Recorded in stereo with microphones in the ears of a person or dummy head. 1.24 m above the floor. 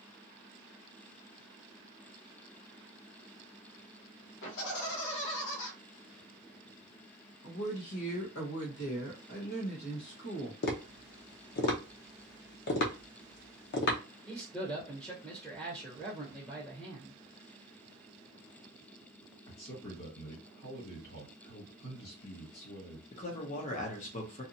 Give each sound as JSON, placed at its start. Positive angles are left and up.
{"t": 4.4, "sound": "laughter", "side_deg": 65, "distance_m": 1.1}
{"t": 7.4, "sound": "a woman speaking", "side_deg": 60, "distance_m": 1.3}
{"t": 10.6, "sound": "tapping", "side_deg": 55, "distance_m": 0.7}
{"t": 14.3, "sound": "a man speaking", "side_deg": 0, "distance_m": 1.0}
{"t": 19.5, "sound": "a man speaking", "side_deg": 75, "distance_m": 1.8}
{"t": 23.1, "sound": "a man speaking", "side_deg": 40, "distance_m": 0.8}